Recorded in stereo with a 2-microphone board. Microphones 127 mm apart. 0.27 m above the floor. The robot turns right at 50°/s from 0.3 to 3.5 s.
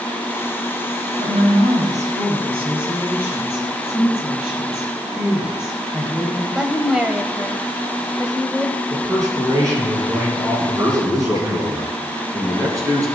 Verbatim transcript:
There are numerous border associations, sensations, theories, and religions. Let him wear it first, but he would. The perspiration will drain off. Earth will show you. In the next instance.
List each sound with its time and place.
1.2 s a woman speaking: 125° right, 4.5 m; by 6.5 s 10° right, 4.5 m
6.5 s a woman speaking: 5° right (ahead or behind), 1.1 m
8.9 s a man speaking: 30° right (ahead or behind), 5 m
10.6 s a man speaking: 30° right (ahead or behind), 3 m